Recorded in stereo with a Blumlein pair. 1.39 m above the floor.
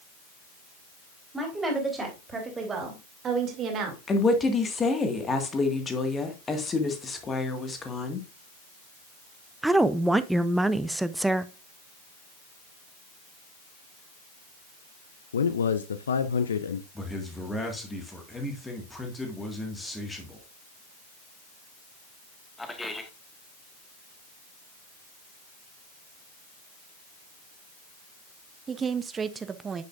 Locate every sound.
1.3 s a woman speaking: 5° right, 4 m; by 4.0 s 35° right, 2.5 m
4.1 s a woman speaking: 15° left, 1.9 m
9.6 s a woman speaking: 5° right, 0.6 m
15.3 s a man speaking: 70° left, 0.5 m
16.9 s a man speaking: 10° left, 1.9 m
22.6 s a man speaking: 5° left, 1.8 m
28.7 s a woman speaking: 20° right, 0.7 m